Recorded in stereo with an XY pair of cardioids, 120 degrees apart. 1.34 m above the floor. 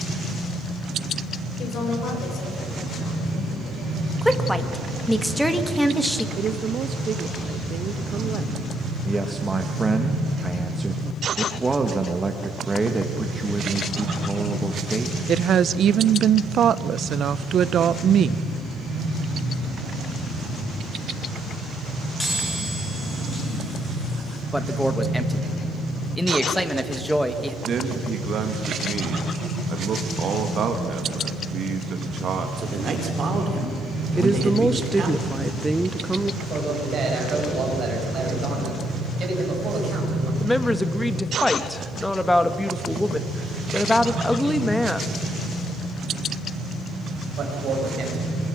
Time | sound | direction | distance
1.6 | a woman speaking | 60° left | 6 m
4.2 | a woman speaking | straight ahead | 1.8 m
6.3 | a woman speaking | 45° right | 1.1 m
9.0 | a man speaking | 15° right | 1.4 m
15.3 | a woman speaking | 50° right | 0.6 m
22.2 | a chime | 5° left | 7.5 m
24.5 | a man speaking | 5° left | 1.8 m
27.7 | a man speaking | 50° right | 2 m
32.6 | a man speaking | 45° right | 5 m
34.1 | a woman speaking | 10° right | 0.9 m
36.4 | a man speaking | 40° right | 7.5 m
40.4 | a woman speaking | 10° left | 1.3 m
47.4 | a man speaking | 60° right | 7 m